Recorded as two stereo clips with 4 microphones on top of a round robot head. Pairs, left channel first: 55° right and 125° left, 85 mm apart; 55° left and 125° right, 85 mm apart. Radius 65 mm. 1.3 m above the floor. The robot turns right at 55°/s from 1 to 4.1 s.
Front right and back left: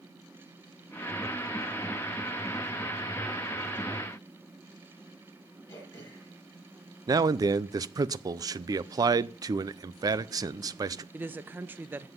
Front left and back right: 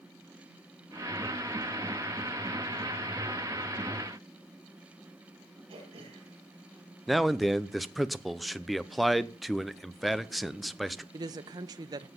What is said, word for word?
Now and then, this principle should be applied to an emphatic sentence by... It is a country that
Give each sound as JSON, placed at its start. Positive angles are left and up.
{"t": 5.7, "sound": "throat clearing", "azimuth_deg": -115, "distance_m": 8.0}
{"t": 7.1, "sound": "a man speaking", "azimuth_deg": 145, "distance_m": 0.7}
{"t": 11.1, "sound": "a woman speaking", "azimuth_deg": -170, "distance_m": 0.8}